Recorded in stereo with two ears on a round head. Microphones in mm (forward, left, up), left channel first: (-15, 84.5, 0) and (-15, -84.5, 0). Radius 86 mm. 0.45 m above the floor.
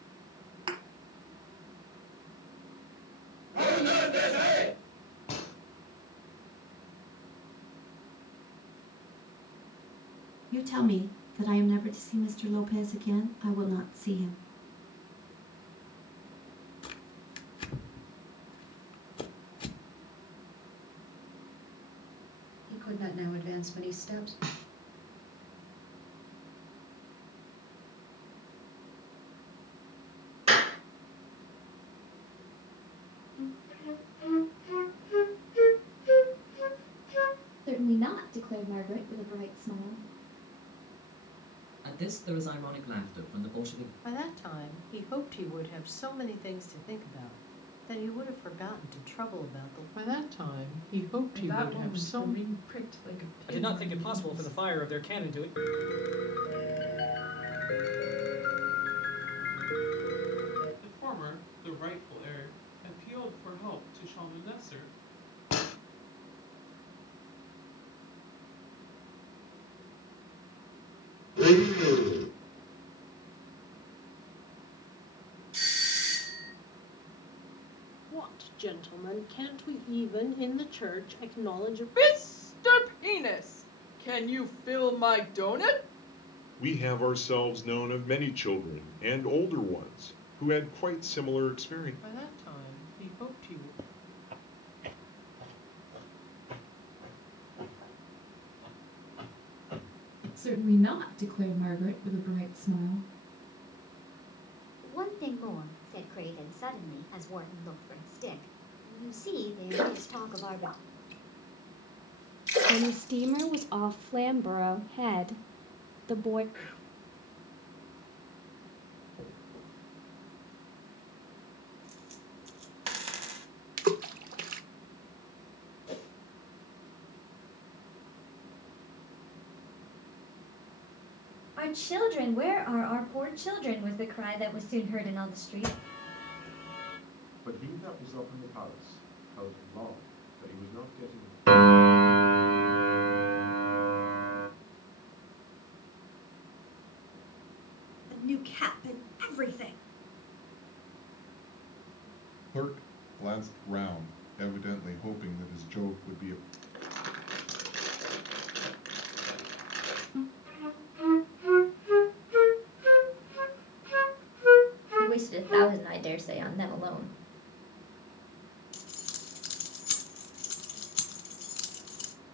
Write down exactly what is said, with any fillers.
You tell me that I am never to see Mister Lopez again. I will not see him. He could not now advance many steps. Certainly not, declared Margaret with a bright smile. At this, there was ironic laughter from the Bolshevik. By that time, he hoped he would have so many things to think about that he would have forgotten to trouble about them. By that time, he hoped he would have so many pricked like a pin. I did not think it possible for the fire of their cannon to it. The former, the rightful heir, appealed for help to Shalmaneser. What, gentlemen, can't we even in the church acknowledge a... Mister Penis, can you fill my donut? We have ourselves known of many children, and older ones, who had quite similar experience. By that time, he hoped he would... Certainly not, declared Margaret with a bright smile. One thing more, said Craven suddenly, as Wharton looked for his stick. You see, there is talk of arbit... When the steamer was off Flamborough Head, the boy... Our children, where are our poor children, was the cry that was soon heard in all the street. But he that was up in the palace felt long that he was not getting... A new cap and everything. Clerk glanced round, evidently hoping that his joke would be a... Wasted a thousand, I dare say, on them alone.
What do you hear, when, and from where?
0.7 s a thud: 25° right (ahead or behind), 0.9 m
3.5 s a shout: 55° right (ahead or behind), 2.5 m
5.3 s a gunshot: 35° left (ahead or behind), 1.6 m
10.5 s a woman speaking: 30° right (ahead or behind), 4.5 m
16.8 s tearing paper: 30° left (ahead or behind), 0.7 m
22.7 s a woman speaking: 50° right (ahead or behind), 3 m
24.4 s a snare drum: 65° right (ahead or behind), 1.0 m
30.5 s a clap: 35° right (ahead or behind), 4.5 m
33.4 s a flute: 40° left (ahead or behind), 1.0 m
37.7 s a woman speaking: 25° right (ahead or behind), 2.5 m
41.8 s a man speaking: 60° right (ahead or behind), 2.5 m
44.0 s a woman speaking: 15° left (ahead or behind), 1.2 m
50.0 s a woman speaking: 25° right (ahead or behind), 1.4 m
51.3 s a woman speaking: 25° left (ahead or behind), 2.5 m
53.5 s a man speaking: 25° left (ahead or behind), 1.9 m
55.6 s a piano: 70° left (ahead or behind), 1.0 m
60.8 s a woman speaking: 40° left (ahead or behind), 2.0 m
65.5 s a gunshot: 80° left, 0.6 m
71.4 s a blender: 30° right (ahead or behind), 4 m
75.5 s a doorbell: 30° right (ahead or behind), 4 m
78.1 s a woman speaking: 25° left (ahead or behind), 0.9 m
82.0 s a shout: 20° left (ahead or behind), 1.3 m
86.6 s a man speaking: 35° left (ahead or behind), 1.0 m
92.0 s a woman speaking: 15° left (ahead or behind), 1.0 m
93.8 s footsteps: 15° right (ahead or behind), 0.6 m; by 100.3 s 25° right (ahead or behind), 4 m
100.4 s a woman speaking: 60° right (ahead or behind), 3.5 m
104.8 s a woman speaking: 20° left (ahead or behind), 1.1 m
109.7 s a splash: 20° right (ahead or behind), 4.5 m
112.7 s a woman speaking: 30° right (ahead or behind), 0.7 m
116.5 s whispering: centre (ahead or behind), 1.1 m
119.2 s a dropped coin: 35° right (ahead or behind), 1.3 m
123.8 s a splash: 45° right (ahead or behind), 0.6 m
125.9 s a whoosh: 30° left (ahead or behind), 1.7 m
131.6 s a woman speaking: 10° right (ahead or behind), 1.8 m
135.6 s an alarm: 10° left (ahead or behind), 3.5 m
137.4 s a man speaking: 10° right (ahead or behind), 4 m
141.5 s a piano: 60° right (ahead or behind), 0.9 m
148.1 s a woman speaking: 50° left (ahead or behind), 2 m
152.5 s a man speaking: 40° left (ahead or behind), 2.5 m
156.5 s crumpling: 70° right (ahead or behind), 1.8 m
160.2 s a flute: 10° right (ahead or behind), 0.8 m
165.0 s a woman speaking: 30° right (ahead or behind), 2 m
168.7 s keys jangling: 60° left (ahead or behind), 1.6 m